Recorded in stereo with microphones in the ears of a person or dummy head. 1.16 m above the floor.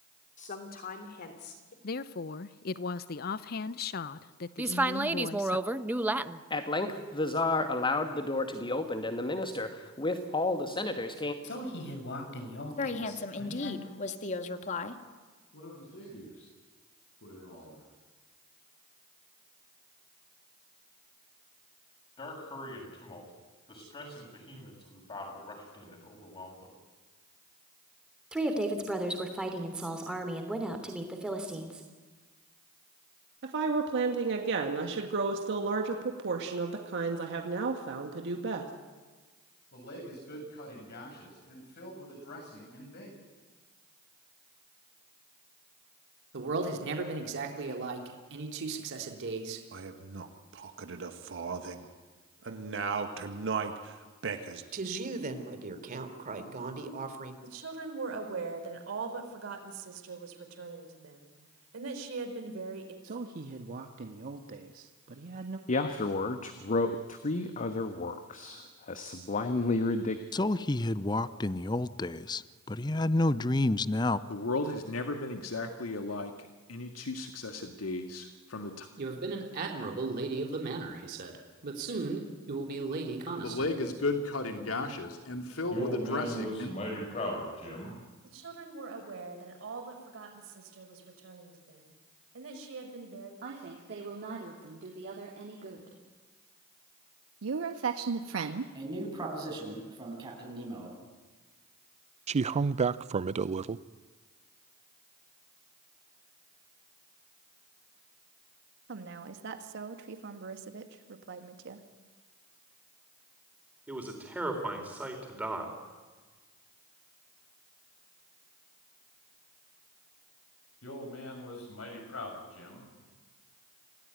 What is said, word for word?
Some time hence. Therefore, it was the offhand shot that the These fine ladies, moreover, knew Latin. At length, the Tsar allowed the door to be opened, and the minister, with all the senators, came. So he had walked in young. Very handsome indeed, was Theo's reply. What of the figures? Put in Alden. Dark hurry and tumult, the stress and vehemence of the battle rushed in and overwhelmed them. Three of David's brothers were fighting in Saul's army and went out to meet the Philistines. If I were planting again, I should grow a still larger proportion of the kinds I have now found to do best. The leg is good cut in gashes and filled with a dressing and baked. The world has never been exactly alike any two successive days. I have not pocketed a farthing, and now tonight beggars. 'Tis you then, my dear Count, cried Gondy, offering. The children were aware that an all but forgotten sister was returning to them, and that she had been very. So he had walked in the old days, but he had no. He afterwards wrote three other works, as sublimely ridiculous. So he had walked in the old days, but he had no dreams now. The world has never been exactly alike any two successive days from the time. You have been an admirable lady of the manor, he said. But soon you will be Lady Constance. The leg is good cut in gashes and filled Your with a dressing. And mighty proud, Jim. The children were aware that an all but forgotten sister was returning to them, and that she had been very. I think they will neither of them do the other any good. Your affectionate friend. A new proposition from Captain Nemo. She hung back from it a little. Come now, is that so, Trifon Borisovich? Replied Mitya. It was a terrifying sight to Don. The old man was mighty proud of Jim.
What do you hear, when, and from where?
0.4 s a woman speaking: 40° left (ahead or behind), 2.5 m; by 1.7 s 65° left (ahead or behind), 3.5 m
1.8 s a woman speaking: 50° left (ahead or behind), 0.8 m
4.6 s a woman speaking: 10° right (ahead or behind), 1.2 m
6.5 s a man speaking: 30° left (ahead or behind), 2.5 m
11.4 s a man speaking: 70° left (ahead or behind), 6.5 m
12.8 s a woman speaking: 45° left (ahead or behind), 2.0 m
15.5 s a man speaking: 80° left, 8.5 m
22.2 s a man speaking: 30° left (ahead or behind), 7 m
28.3 s a woman speaking: centre (ahead or behind), 3 m
33.4 s a woman speaking: 65° right (ahead or behind), 2 m
39.7 s a man speaking: 60° left (ahead or behind), 8.5 m
46.3 s a man speaking: 70° right (ahead or behind), 3.5 m
49.7 s a man speaking: 65° right (ahead or behind), 1.7 m
54.7 s a woman speaking: 50° right (ahead or behind), 3.5 m
57.4 s a woman speaking: 75° right (ahead or behind), 4.5 m
63.0 s a man speaking: 55° right (ahead or behind), 1.6 m
65.7 s a man speaking: 45° left (ahead or behind), 1.2 m
70.3 s a man speaking: 25° left (ahead or behind), 0.7 m
74.3 s a man speaking: 90° left, 1.7 m
79.0 s a man speaking: 55° right (ahead or behind), 3 m
83.4 s a man speaking: 80° left, 3 m
85.7 s a man speaking: 40° left (ahead or behind), 6 m
88.2 s a woman speaking: 75° right (ahead or behind), 6.5 m
93.4 s a woman speaking: 55° right (ahead or behind), 3 m
97.4 s a woman speaking: 85° right, 1.3 m
98.8 s a man speaking: 25° right (ahead or behind), 8 m
102.3 s a man speaking: 35° right (ahead or behind), 0.5 m
108.9 s a woman speaking: 60° right (ahead or behind), 2 m
113.9 s a man speaking: 5° right (ahead or behind), 4.5 m
120.8 s a man speaking: 80° left, 7 m